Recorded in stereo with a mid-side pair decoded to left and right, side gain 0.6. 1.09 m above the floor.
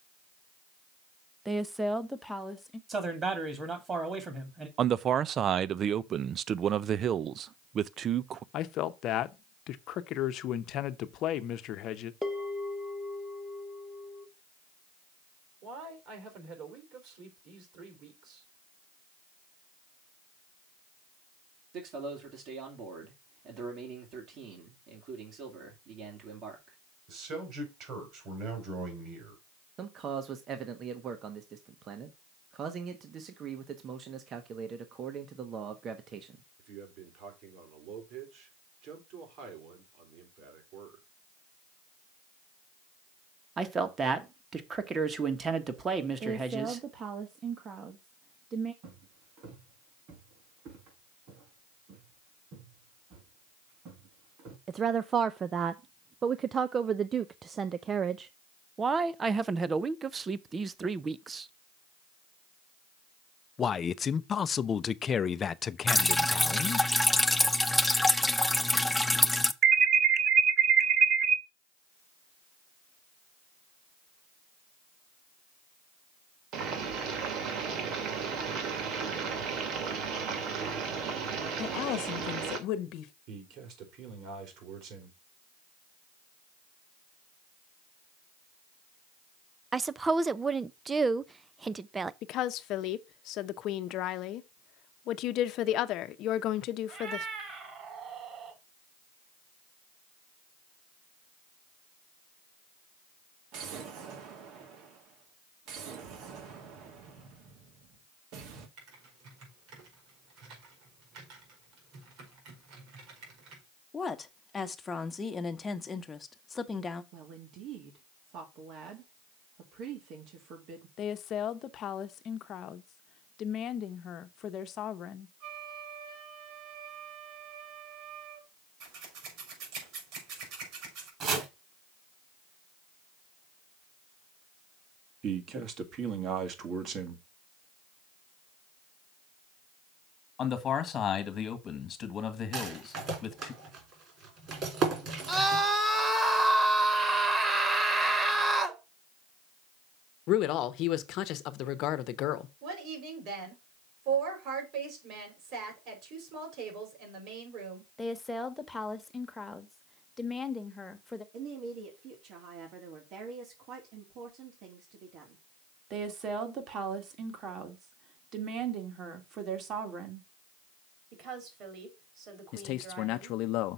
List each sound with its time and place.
1.4 s a woman speaking: 15° right, 0.7 m; by 2.8 s 5° left, 1.4 m
2.9 s a man speaking: 35° right, 2 m
4.8 s a man speaking: 45° right, 0.5 m
8.5 s a man speaking: 60° left, 0.8 m
12.2 s a bell: 5° right, 1.2 m
15.6 s a man speaking: 65° right, 3.5 m
21.7 s a man speaking: 60° right, 2.5 m
27.1 s a man speaking: 60° right, 3.5 m
29.8 s a man speaking: 45° right, 1.2 m
36.6 s a man speaking: 65° right, 3.5 m
43.6 s a man speaking: 35° right, 1.5 m
46.2 s a woman speaking: 40° right, 1.4 m
48.8 s footsteps: 65° right, 5 m
54.7 s a woman speaking: 35° right, 0.5 m
58.8 s a man speaking: 30° right, 0.7 m
63.6 s a man speaking: 35° left, 0.6 m
65.9 s dripping: 5° left, 0.6 m
69.6 s an alarm: 45° right, 0.9 m
76.5 s boiling: 65° right, 2.5 m
81.6 s a woman speaking: 65° left, 1.0 m
83.3 s a man speaking: 65° right, 3.5 m
89.7 s a woman speaking: 20° right, 0.6 m
92.2 s a woman speaking: 60° left, 0.7 m
96.9 s a cat meowing: 45° right, 2.5 m
103.5 s an explosion: 65° right, 1.9 m
108.8 s typing on a keyboard: 70° right, 4.5 m
113.9 s a woman speaking: 25° left, 1.2 m
117.1 s a woman speaking: 65° right, 2 m
121.0 s a woman speaking: 50° left, 0.9 m
125.4 s a flute: 60° right, 4 m
128.8 s scissors: 65° right, 4.5 m
131.2 s chopping: 55° right, 3 m
135.2 s a man speaking: 50° right, 1.8 m
140.4 s a man speaking: 45° left, 1.7 m
142.5 s a rattle: 50° right, 3 m
145.3 s a scream: 25° right, 1.6 m
150.3 s a man speaking: 65° left, 0.9 m
152.6 s a woman speaking: 65° right, 4.5 m
158.0 s a woman speaking: 15° left, 1.4 m
161.3 s a woman speaking: 65° right, 2.5 m
165.9 s a woman speaking: 50° right, 2 m
171.1 s a woman speaking: 60° right, 3.5 m
172.5 s a man speaking: 70° left, 0.6 m